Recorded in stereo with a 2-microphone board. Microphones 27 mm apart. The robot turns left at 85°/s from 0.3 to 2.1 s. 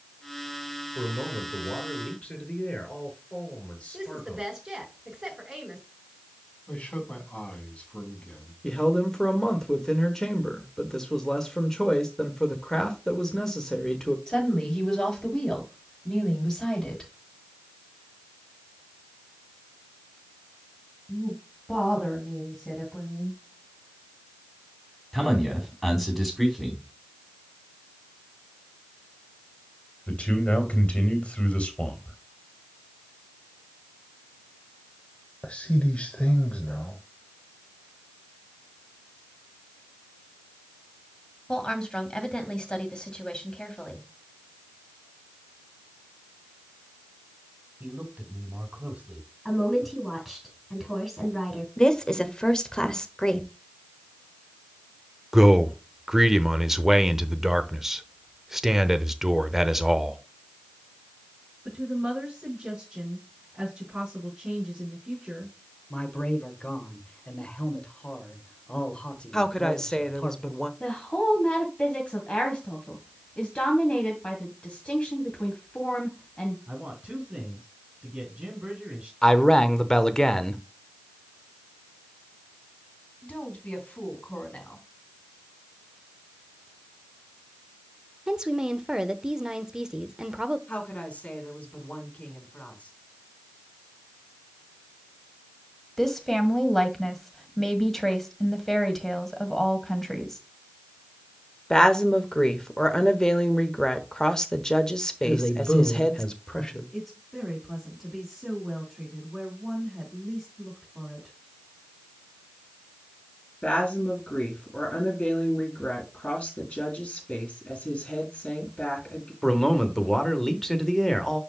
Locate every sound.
0.9 s a man speaking: 125° right, 5.5 m; by 4.5 s 135° left, 5.5 m
3.9 s a woman speaking: 25° right (ahead or behind), 5.5 m
6.7 s a man speaking: 45° left (ahead or behind), 3.5 m
8.6 s a man speaking: 15° left (ahead or behind), 1.3 m
14.3 s a woman speaking: 20° left (ahead or behind), 5.5 m
21.1 s a woman speaking: 5° right (ahead or behind), 3.5 m
25.1 s a man speaking: centre (ahead or behind), 3 m
30.1 s a man speaking: 50° left (ahead or behind), 2.5 m
35.4 s a man speaking: 45° left (ahead or behind), 1.3 m
41.5 s a woman speaking: 30° left (ahead or behind), 2.5 m
47.8 s a man speaking: 65° right (ahead or behind), 3 m
49.5 s a woman speaking: centre (ahead or behind), 4.5 m
51.8 s a woman speaking: 25° left (ahead or behind), 1.2 m
55.3 s a man speaking: 15° right (ahead or behind), 0.8 m
61.6 s a woman speaking: 30° right (ahead or behind), 5 m
65.9 s a man speaking: 40° left (ahead or behind), 1.6 m
69.3 s a woman speaking: 20° left (ahead or behind), 0.9 m
70.8 s a woman speaking: 45° left (ahead or behind), 2 m
76.7 s a man speaking: 55° right (ahead or behind), 4.5 m
79.2 s a man speaking: 20° left (ahead or behind), 0.8 m
83.2 s a woman speaking: 60° left (ahead or behind), 3.5 m
88.3 s a woman speaking: 25° right (ahead or behind), 0.8 m
90.7 s a woman speaking: 60° left (ahead or behind), 3 m
96.0 s a woman speaking: 10° left (ahead or behind), 1.8 m
101.7 s a woman speaking: 25° left (ahead or behind), 1.1 m
105.2 s a man speaking: 25° left (ahead or behind), 1.3 m
106.9 s a woman speaking: 10° right (ahead or behind), 4 m
113.6 s a woman speaking: 50° left (ahead or behind), 5.5 m
119.4 s a man speaking: 15° left (ahead or behind), 1.4 m